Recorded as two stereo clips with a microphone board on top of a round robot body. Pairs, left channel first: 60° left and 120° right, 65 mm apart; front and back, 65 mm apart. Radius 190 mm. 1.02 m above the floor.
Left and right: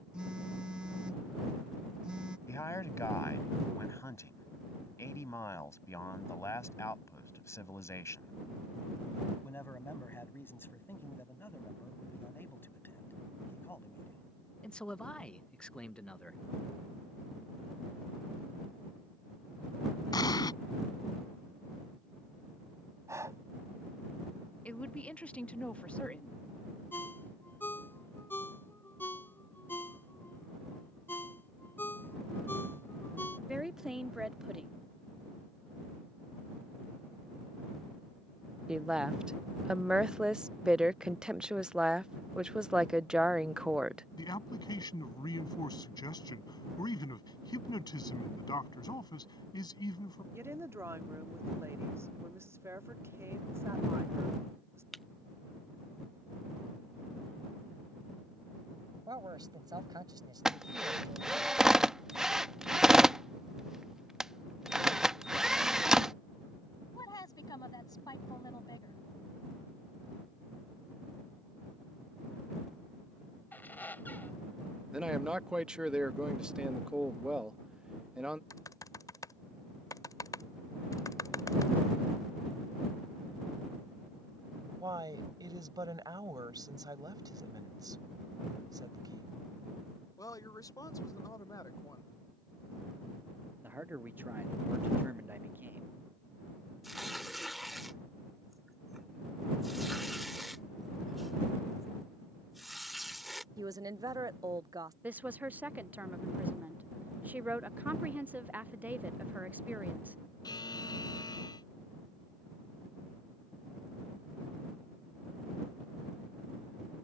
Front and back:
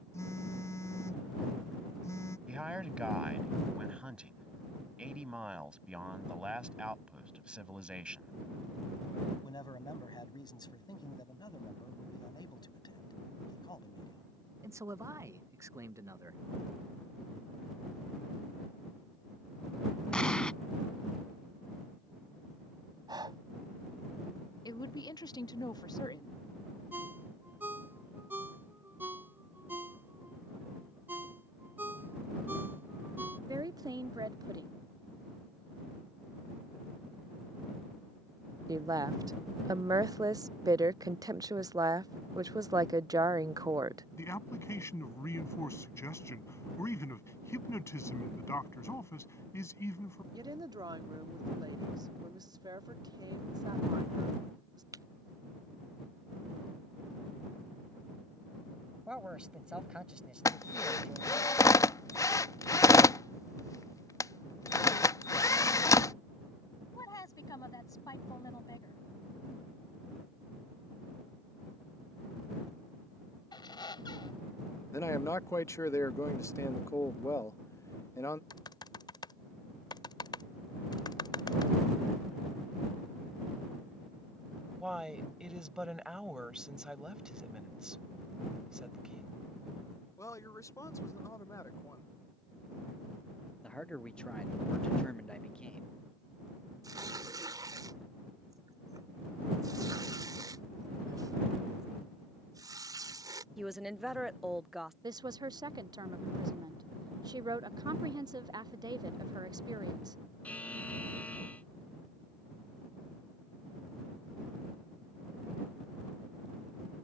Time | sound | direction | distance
0.1 | a phone buzzing | 45° right | ?
2.5 | a man speaking | 105° left | ?
9.4 | a man speaking | straight ahead | ?
14.6 | a man speaking | 135° left | ?
20.1 | an explosion | 80° left | ?
23.1 | breathing | 165° right | ?
24.6 | a woman speaking | 10° right | ?
26.9 | a ringtone | 120° left | ?
33.5 | a woman speaking | 160° left | ?
38.7 | a woman speaking | 160° left | ?
44.2 | a man speaking | 50° left | ?
50.3 | a woman speaking | 170° right | ?
54.9 | breaking glass | 150° left | ?
59.1 | a man speaking | 100° right | ?
60.5 | a drill | 35° right | ?
66.9 | a woman speaking | 35° left | ?
73.5 | a squeak | 5° right | ?
74.9 | a man speaking | 40° right | ?
78.5 | typing on a keyboard | 20° left | ?
84.8 | a woman speaking | 100° right | ?
90.2 | a woman speaking | 40° left | ?
93.6 | a man speaking | 70° right | ?
96.8 | tearing paper | 150° left | ?
103.6 | a woman speaking | 95° right | ?
105.0 | a woman speaking | 175° left | ?
110.4 | a buzzer | 70° left | ?